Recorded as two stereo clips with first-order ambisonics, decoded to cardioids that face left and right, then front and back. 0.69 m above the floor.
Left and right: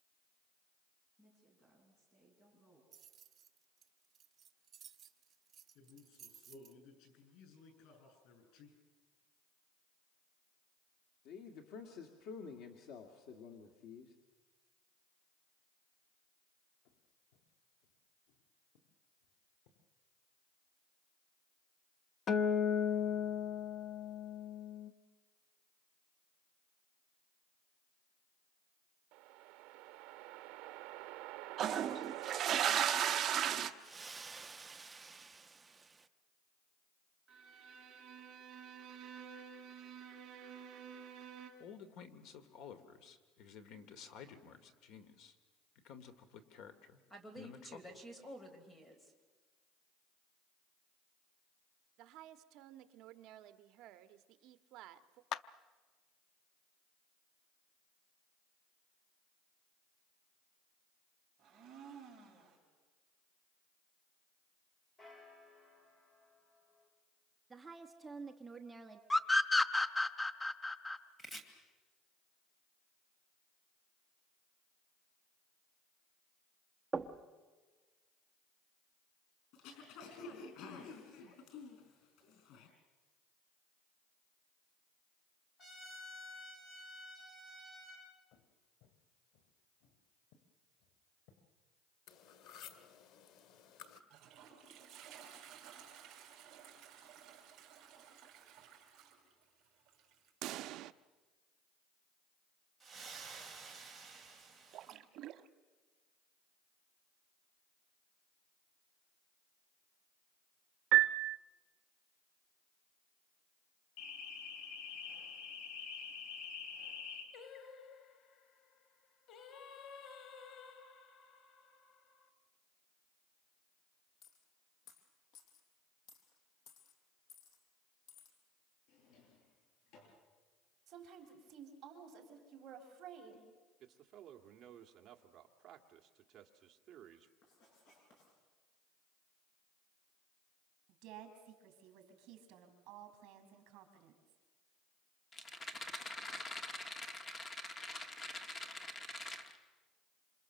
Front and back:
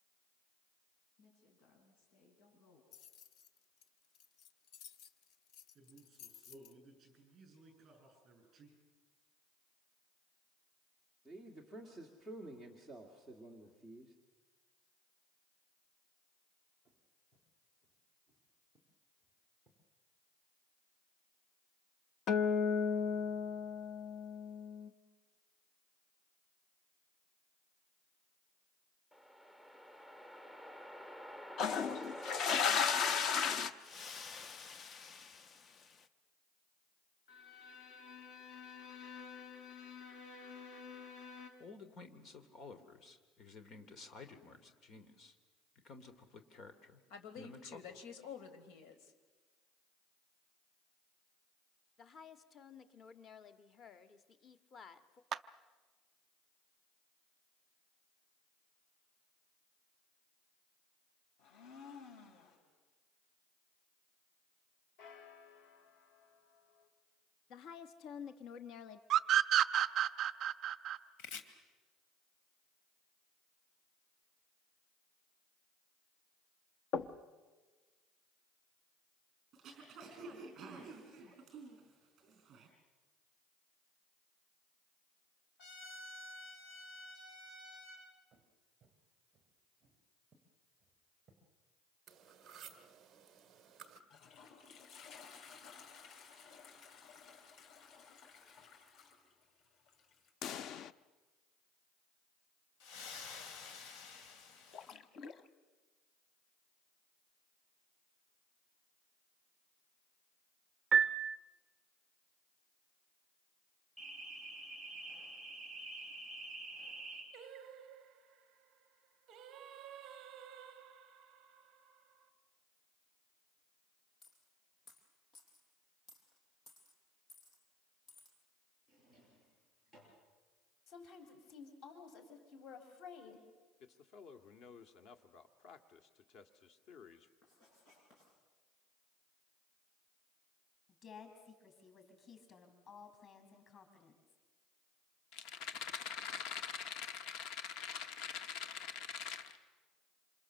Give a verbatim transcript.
Mitya, darling, stay. Don't go. They moved so slowly that you could easily cut off their retreat. See, the prince is pluming himself, said one of the thieves. Old acquaintance of Oliver's, exhibiting decided marks of genius, becomes a public character. I believe, too, that she is older than he is. The highest tone that can ordinarily be heard is the E flat. For the highest tone that can ordinarily Sometimes it seems almost as if you were afraid. It's the fellow who knows enough about practice to test his theories. Dead secrecy was the keystone of all plans and confidence.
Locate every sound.
1.2 s a woman speaking: 20° left, 8 m
2.9 s keys jangling: 30° right, 0.9 m
5.8 s a man speaking: 120° left, 10 m
11.2 s a man speaking: 85° left, 2 m
16.9 s footsteps: 90° left, 4.5 m; by 19.8 s 95° left, 6 m
22.3 s a guitar: 40° left, 0.9 m
29.1 s a whoosh: 80° right, 0.7 m
31.6 s a toilet flushing: 40° right, 1.0 m
33.8 s a splash: 25° right, 0.7 m
37.3 s a violin: 30° right, 2.5 m
41.6 s a man speaking: 55° left, 2 m
47.1 s a woman speaking: 10° left, 3 m
52.0 s a woman speaking: 60° right, 1.1 m
55.3 s a clap: 125° left, 0.5 m
61.4 s a blender: 20° right, 6 m
65.0 s a bell: 20° left, 2.5 m
67.5 s a woman speaking: 15° right, 0.9 m
69.1 s a scream: 170° left, 0.6 m
71.2 s chopping: 15° left, 2 m
76.9 s knocking: 15° right, 1.0 m
79.5 s throat clearing: 120° left, 4.5 m
85.6 s a trumpet: 30° left, 8.5 m
88.3 s footsteps: 115° left, 3.5 m; by 91.4 s 105° left, 6.5 m
92.1 s cutlery clinking: 120° left, 1.7 m
94.1 s a toilet flushing: 40° right, 4.5 m
100.4 s a pop: 50° right, 0.5 m
102.8 s a splash: 5° right, 4 m
104.7 s a splash: 50° right, 0.8 m
110.9 s a piano: 115° right, 0.5 m
114.0 s an alarm: 95° left, 5 m
117.3 s singing: 130° left, 1.6 m
124.2 s a dropped coin: 60° left, 3.5 m
128.9 s a drawer: 75° left, 8.5 m
130.9 s a woman speaking: 35° right, 3.5 m
133.8 s a man speaking: 40° right, 1.7 m
137.4 s writing: 50° left, 9.5 m
140.9 s a woman speaking: 55° right, 4 m
145.3 s a rattle: 20° left, 1.2 m